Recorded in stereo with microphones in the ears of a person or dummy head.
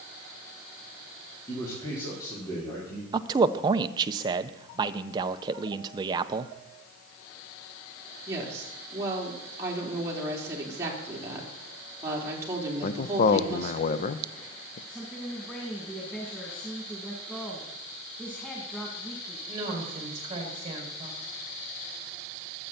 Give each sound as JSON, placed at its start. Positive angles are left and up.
{"t": 1.5, "sound": "a man speaking", "side_deg": 20, "distance_m": 3.5}
{"t": 3.1, "sound": "a man speaking", "side_deg": -20, "distance_m": 0.8}
{"t": 8.3, "sound": "a woman speaking", "side_deg": -15, "distance_m": 4.0}
{"t": 12.8, "sound": "a man speaking", "side_deg": 45, "distance_m": 0.7}
{"t": 14.9, "sound": "a woman speaking", "side_deg": 5, "distance_m": 2.5}
{"t": 19.5, "sound": "a woman speaking", "side_deg": -25, "distance_m": 6.0}